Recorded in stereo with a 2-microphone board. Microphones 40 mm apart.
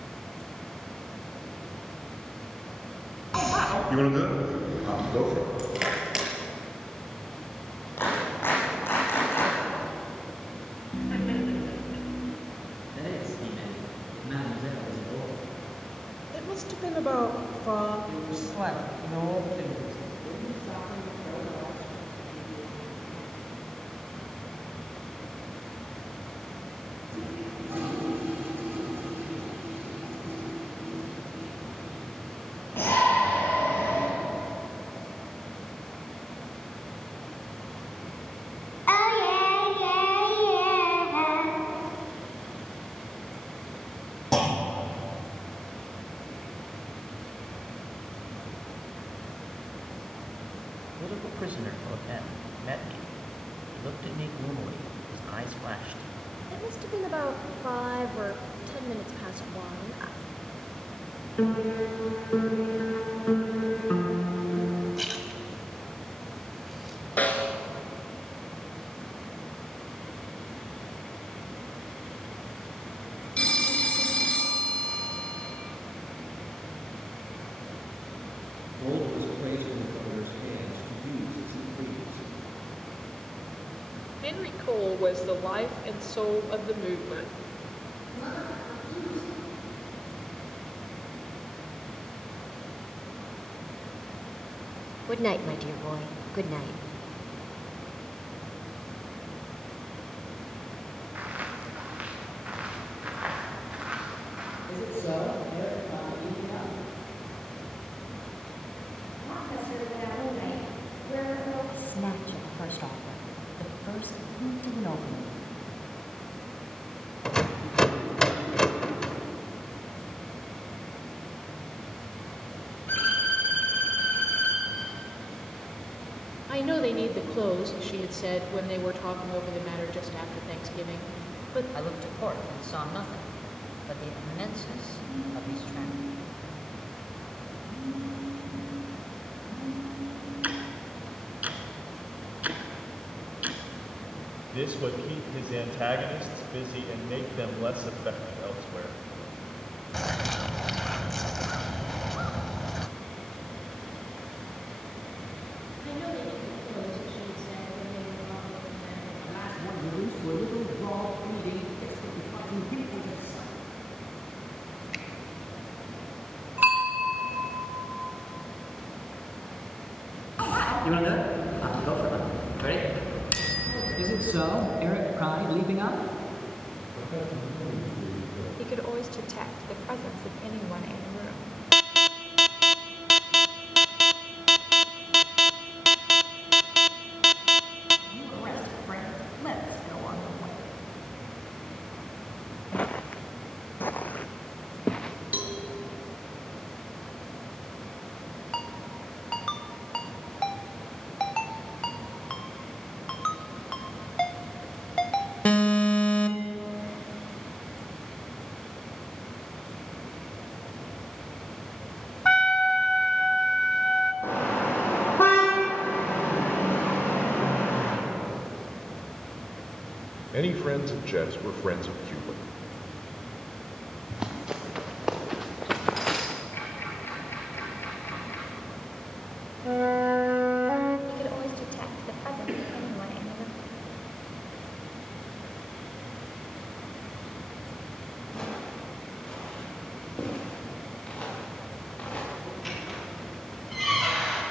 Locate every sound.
3.3 s a bicycle bell: 10° left (ahead or behind), 2.5 m; by 5.5 s 20° right (ahead or behind), 4 m
5.6 s crushing: 15° right (ahead or behind), 6.5 m
8.0 s a clap: 85° left, 10 m
10.9 s laughter: 25° left (ahead or behind), 2.5 m
12.9 s a man speaking: 10° right (ahead or behind), 4 m
16.3 s a woman speaking: 10° left (ahead or behind), 1.3 m
18.1 s a woman speaking: 15° right (ahead or behind), 2.5 m
20.2 s a woman speaking: 60° left (ahead or behind), 6.5 m
27.1 s a toilet flushing: 75° right (ahead or behind), 8.5 m
32.8 s a shout: 80° left, 7.5 m
38.9 s singing: 55° left (ahead or behind), 2.5 m
44.3 s a clunk: 10° left (ahead or behind), 5 m
51.0 s a man speaking: 40° right (ahead or behind), 1.5 m
56.5 s a woman speaking: 30° right (ahead or behind), 0.9 m
61.4 s a piano: 40° left (ahead or behind), 3.5 m
65.0 s a splash: centre (ahead or behind), 2 m
67.2 s a snare drum: 45° left (ahead or behind), 2 m
73.4 s a phone ringing: 30° left (ahead or behind), 3 m
78.8 s a man speaking: 80° right, 5 m
84.2 s a woman speaking: 15° left (ahead or behind), 1.1 m
88.1 s a woman speaking: 45° left (ahead or behind), 10 m
95.1 s a woman speaking: 15° left (ahead or behind), 0.9 m
101.2 s footsteps: 45° right (ahead or behind), 4 m; by 104.6 s 25° right (ahead or behind), 8.5 m
104.7 s a man speaking: 85° left, 8 m
109.2 s a woman speaking: 50° left (ahead or behind), 8.5 m
111.7 s a woman speaking: 60° left (ahead or behind), 2 m
117.2 s a rattle: 20° left (ahead or behind), 1.1 m
122.9 s a violin: 65° left (ahead or behind), 3.5 m
126.5 s a woman speaking: 10° left (ahead or behind), 1.3 m
131.7 s a man speaking: 25° left (ahead or behind), 1.8 m
134.9 s a phone buzzing: 50° right (ahead or behind), 5.5 m
140.4 s ticking: 45° right (ahead or behind), 1.7 m
144.5 s a man speaking: 40° right (ahead or behind), 1.5 m
149.9 s a bird: 5° left (ahead or behind), 0.7 m
155.8 s a woman speaking: 25° left (ahead or behind), 6 m
159.2 s a man speaking: 70° left (ahead or behind), 2.5 m
164.9 s a finger snap: 5° right (ahead or behind), 1.6 m
166.6 s a bell: 55° right (ahead or behind), 3 m
170.4 s a bicycle bell: 45° left (ahead or behind), 3 m
174.0 s a man speaking: 50° right (ahead or behind), 3 m
176.9 s a man speaking: 5° left (ahead or behind), 7.5 m
178.6 s a woman speaking: 20° left (ahead or behind), 1.0 m
181.7 s an alarm: 5° right (ahead or behind), 0.6 m
188.1 s a woman speaking: 50° left (ahead or behind), 3 m
192.7 s footsteps: 35° left (ahead or behind), 1.1 m; by 195.2 s 20° left (ahead or behind), 1.5 m
195.3 s a cowbell: 55° right (ahead or behind), 2 m
198.5 s a ringtone: 25° left (ahead or behind), 0.8 m
205.4 s an alarm: 40° left (ahead or behind), 1.2 m
212.2 s a trumpet: 20° left (ahead or behind), 0.9 m
214.2 s a car horn: 75° left (ahead or behind), 6 m
220.3 s a man speaking: 25° left (ahead or behind), 1.2 m
224.1 s running footsteps: 20° right (ahead or behind), 3 m; by 226.4 s 15° left (ahead or behind), 1.7 m
226.5 s ticking: 80° left, 5.5 m
229.7 s a flute: 50° right (ahead or behind), 0.8 m
231.1 s a woman speaking: 40° left (ahead or behind), 1.8 m
232.5 s a cough: 30° right (ahead or behind), 6 m
238.3 s footsteps: 20° left (ahead or behind), 7.5 m; by 242.3 s 40° left (ahead or behind), 7.5 m
242.5 s a squeak: centre (ahead or behind), 8 m